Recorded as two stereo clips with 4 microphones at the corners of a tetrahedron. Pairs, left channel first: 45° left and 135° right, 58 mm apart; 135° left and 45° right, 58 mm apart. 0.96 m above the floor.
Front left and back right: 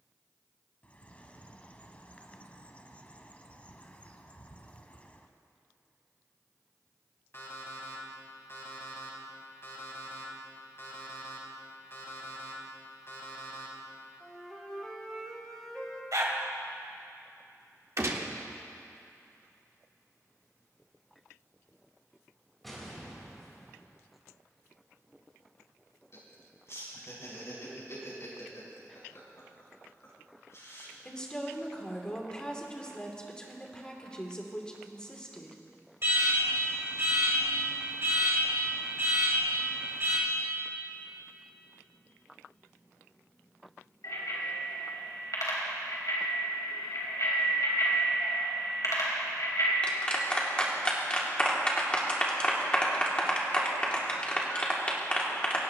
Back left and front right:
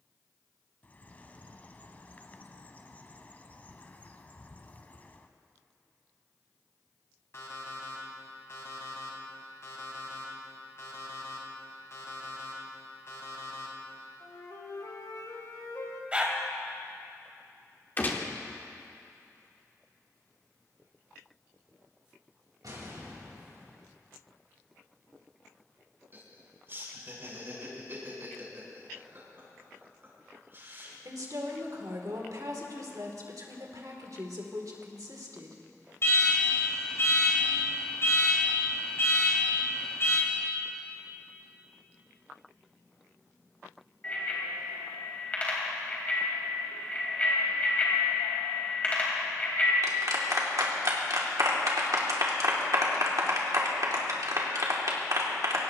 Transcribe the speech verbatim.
In stowing the cargo, a passage was left between the packages of which it consisted.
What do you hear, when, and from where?
0.8 s a bird: 90° left, 0.9 m
7.3 s an alarm clock: 90° left, 3 m
14.2 s a flute: 125° left, 2.5 m
16.1 s a dog barking: 115° right, 2.0 m
18.0 s a gunshot: 165° right, 1.4 m
22.6 s an explosion: 45° right, 4 m
26.1 s laughter: 5° left, 7 m
31.1 s a woman speaking: 30° right, 2.5 m
36.0 s an alarm: straight behind, 5 m
44.0 s a bicycle bell: 65° left, 4 m
49.8 s a clap: 25° right, 2.5 m